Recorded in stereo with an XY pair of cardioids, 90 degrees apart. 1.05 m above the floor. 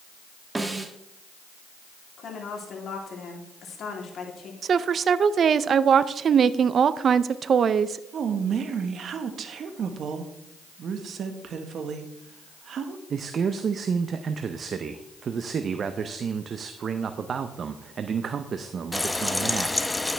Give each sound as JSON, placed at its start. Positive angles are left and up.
{"t": 0.6, "sound": "a snare drum", "azimuth_deg": -20, "distance_m": 1.5}
{"t": 2.2, "sound": "a woman speaking", "azimuth_deg": 60, "distance_m": 3.0}
{"t": 4.6, "sound": "a woman speaking", "azimuth_deg": -55, "distance_m": 0.5}
{"t": 8.1, "sound": "a woman speaking", "azimuth_deg": -65, "distance_m": 1.3}
{"t": 13.1, "sound": "a man speaking", "azimuth_deg": -55, "distance_m": 0.7}
{"t": 18.9, "sound": "frying", "azimuth_deg": 15, "distance_m": 0.7}